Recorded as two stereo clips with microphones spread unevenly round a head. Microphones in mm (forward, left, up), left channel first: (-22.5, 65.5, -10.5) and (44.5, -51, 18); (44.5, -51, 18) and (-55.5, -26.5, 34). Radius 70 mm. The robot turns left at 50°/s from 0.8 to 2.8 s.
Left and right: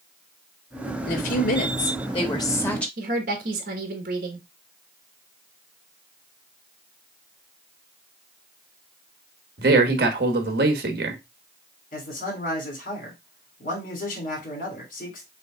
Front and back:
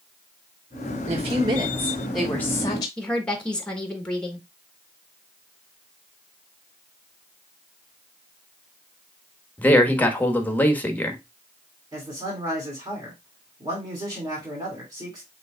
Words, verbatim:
In a few minutes, they were such... He heard Becky's uneven breathing. There, he got hold of the lay figure. As the sun rises higher, one musician after another seeks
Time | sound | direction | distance
1.1 | a woman speaking | 130° left | 1.4 m
3.0 | a woman speaking | 85° right | 1.3 m
9.6 | a man speaking | 85° right | 1.2 m
11.9 | a man speaking | 100° left | 3 m